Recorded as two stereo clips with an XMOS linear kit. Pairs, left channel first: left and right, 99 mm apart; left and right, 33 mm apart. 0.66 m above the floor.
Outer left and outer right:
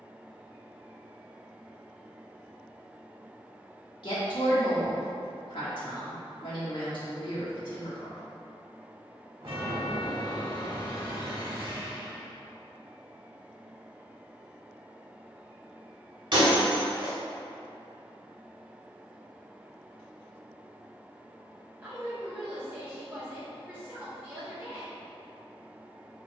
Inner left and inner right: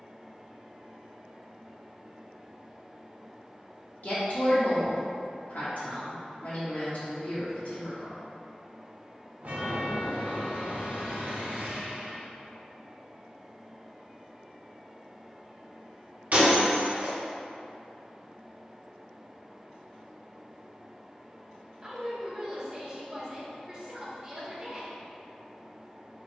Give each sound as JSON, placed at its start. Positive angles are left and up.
{"t": 4.0, "sound": "a woman speaking", "side_deg": 55, "distance_m": 1.5}
{"t": 9.4, "sound": "a chime", "side_deg": -65, "distance_m": 1.3}
{"t": 16.3, "sound": "breaking glass", "side_deg": -55, "distance_m": 1.2}
{"t": 21.8, "sound": "a woman speaking", "side_deg": -15, "distance_m": 1.6}